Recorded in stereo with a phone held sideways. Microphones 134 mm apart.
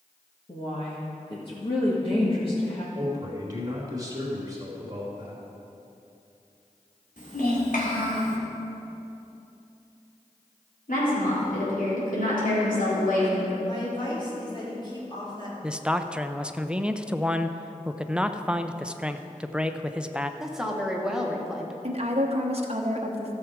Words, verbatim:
Why, it's really dangerous to have. Oh, pray, do not disturb yourself about that. Maximoff, it appeared, could not tear himself away from the. My advice is that you keep off that. This doctrine was convenient to one who could not find the strength to break with his bat. That's all very well, replied. And either promised other of the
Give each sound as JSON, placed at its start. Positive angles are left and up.
{"t": 0.5, "sound": "a woman speaking", "side_deg": 40, "distance_m": 1.8}
{"t": 3.0, "sound": "a man speaking", "side_deg": -25, "distance_m": 2.5}
{"t": 7.2, "sound": "a child speaking", "side_deg": 80, "distance_m": 2.5}
{"t": 10.9, "sound": "a woman speaking", "side_deg": 85, "distance_m": 4.0}
{"t": 13.7, "sound": "a woman speaking", "side_deg": 30, "distance_m": 3.5}
{"t": 15.6, "sound": "a man speaking", "side_deg": -5, "distance_m": 0.5}
{"t": 20.4, "sound": "a woman speaking", "side_deg": -5, "distance_m": 1.4}
{"t": 21.8, "sound": "a woman speaking", "side_deg": -50, "distance_m": 1.0}